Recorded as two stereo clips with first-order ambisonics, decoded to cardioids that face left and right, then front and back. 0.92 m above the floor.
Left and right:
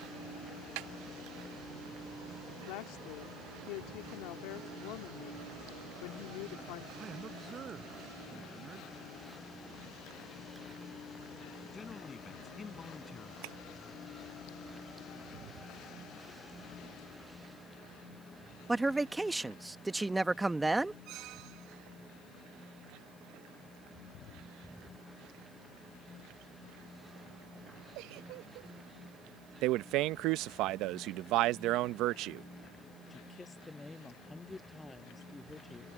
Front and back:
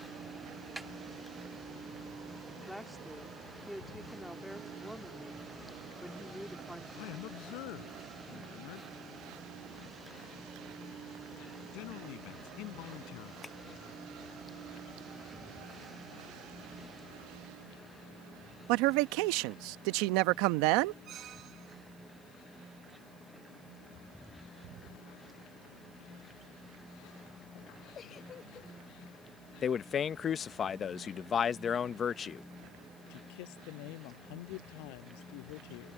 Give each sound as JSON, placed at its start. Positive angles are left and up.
{"t": 0.8, "sound": "a snare drum", "azimuth_deg": -95}
{"t": 2.7, "sound": "a woman speaking", "azimuth_deg": 90}
{"t": 7.0, "sound": "a man speaking", "azimuth_deg": -20}
{"t": 11.7, "sound": "a man speaking", "azimuth_deg": 25}
{"t": 13.4, "sound": "tapping", "azimuth_deg": -75}
{"t": 18.7, "sound": "a man speaking", "azimuth_deg": -175}
{"t": 21.1, "sound": "a squeak", "azimuth_deg": -130}
{"t": 27.9, "sound": "a giggle", "azimuth_deg": -60}
{"t": 29.6, "sound": "a man speaking", "azimuth_deg": -60}
{"t": 33.1, "sound": "a man speaking", "azimuth_deg": 15}